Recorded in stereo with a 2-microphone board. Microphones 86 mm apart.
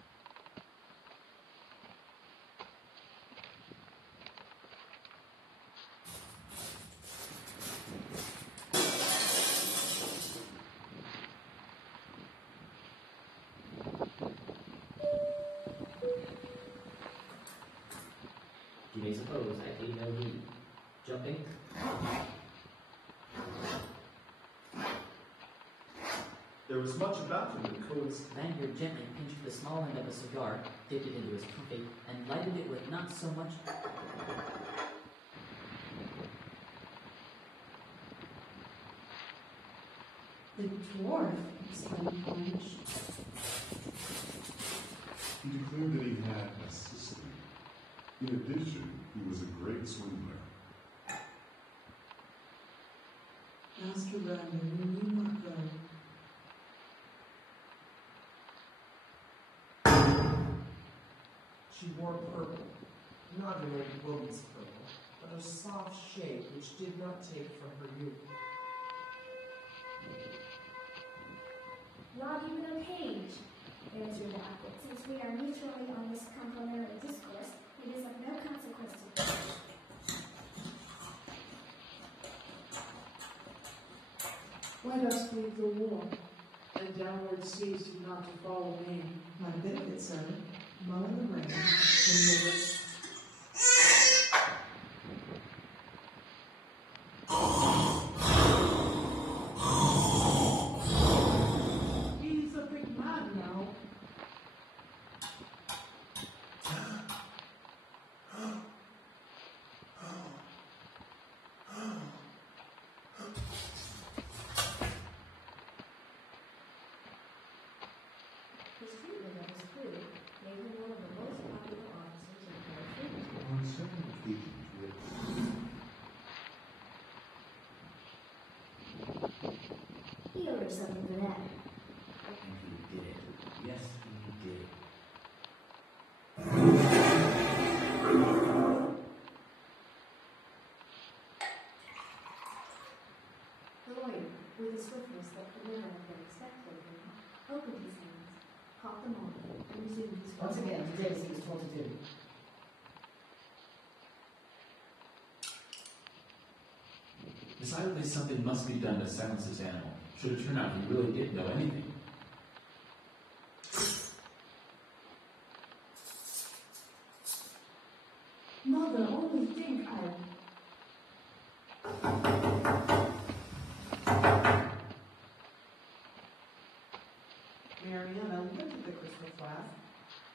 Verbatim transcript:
You may suppose I paid no heed, jumping There was much about him that Coates Lanyard gently pinched the small end of a cigar, dipped it into his coffee, and lighted it with not so much The dwarf, exclaimed Cornish. He declared that he had a sister. In addition, he was a great swindler. Master Brandon, you need not go. She wore purple, not an old woman's purple, but a soft shade which did not take from her youth. Not even a page, answered Ackwood. Since we are mutually on this complimentary discourse, it is of no consequence to us. Let us leave the war, and downward cease not to follow me. My benefit, servant. Mowing the rain, in the He's a big man now. His treatment of his crew made him one of the most popular officers in the fleet. On certain occasions, with he ordered something for that. I think he did. Yes, he did. The lawyer, with a swiftness that could never have been expected of him, opened his hands, caught them off, and resumed his Once again, today seems twenty-two. Decidedly something must be done to silence this animal. Should it turn out he really didn't know anything. Mother, only think I... Mariana looked at the crystal flask,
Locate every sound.
6.0 s footsteps: 75° right (ahead or behind), 0.9 m; by 8.6 s 35° left (ahead or behind), 0.7 m
8.7 s breaking glass: 65° right (ahead or behind), 0.9 m
15.0 s a chime: 65° left (ahead or behind), 0.7 m
18.9 s a man speaking: 5° left (ahead or behind), 1.9 m
21.5 s a zipper: 15° left (ahead or behind), 0.6 m
26.7 s a man speaking: 15° left (ahead or behind), 1.2 m
28.3 s a man speaking: centre (ahead or behind), 1.8 m
33.7 s dishes clattering: 10° right (ahead or behind), 1.7 m
40.6 s a woman speaking: 10° left (ahead or behind), 1.1 m
42.9 s footsteps: 50° left (ahead or behind), 0.7 m; by 45.3 s 20° right (ahead or behind), 1.7 m
45.4 s a man speaking: 15° right (ahead or behind), 1.1 m
51.0 s a clink: 35° right (ahead or behind), 1.6 m
53.8 s a woman speaking: 5° right (ahead or behind), 1.9 m
59.9 s a thud: 35° left (ahead or behind), 0.9 m
61.7 s a woman speaking: 35° left (ahead or behind), 1.2 m
68.3 s a flute: 25° right (ahead or behind), 1.5 m
72.1 s a woman speaking: 25° left (ahead or behind), 1.3 m
74.8 s a woman speaking: 25° left (ahead or behind), 1.9 m
79.2 s chewing: 60° right (ahead or behind), 0.7 m
84.8 s a woman speaking: 5° left (ahead or behind), 1.6 m
89.4 s a woman speaking: 20° right (ahead or behind), 1.4 m
91.5 s a baby crying: 35° left (ahead or behind), 0.6 m
94.3 s a clap: 5° right (ahead or behind), 1.2 m
97.3 s snoring: 35° right (ahead or behind), 1.2 m
102.2 s a woman speaking: 10° right (ahead or behind), 1.0 m
105.2 s cutlery clinking: 30° left (ahead or behind), 2.0 m
106.6 s a gasp: 20° left (ahead or behind), 1.7 m
113.3 s sawing: 30° right (ahead or behind), 1.0 m
118.8 s a woman speaking: 15° right (ahead or behind), 1.0 m
123.3 s a man speaking: 30° right (ahead or behind), 1.5 m
125.0 s a drawer: 35° left (ahead or behind), 1.0 m
130.3 s a woman speaking: 30° left (ahead or behind), 1.1 m
132.4 s a man speaking: 20° right (ahead or behind), 1.0 m
136.4 s a toilet flushing: 35° right (ahead or behind), 1.1 m
141.4 s a clink: 10° right (ahead or behind), 0.7 m
143.9 s a woman speaking: 10° left (ahead or behind), 1.5 m
150.4 s a man speaking: 30° right (ahead or behind), 1.8 m
155.4 s crushing: centre (ahead or behind), 0.6 m
157.6 s a man speaking: 20° left (ahead or behind), 1.8 m
163.6 s a dropped coin: 30° right (ahead or behind), 0.5 m
166.0 s cutlery clinking: 30° right (ahead or behind), 0.9 m
168.6 s a woman speaking: 10° right (ahead or behind), 1.9 m
171.8 s knocking: 10° left (ahead or behind), 1.1 m
177.8 s a woman speaking: 25° left (ahead or behind), 1.1 m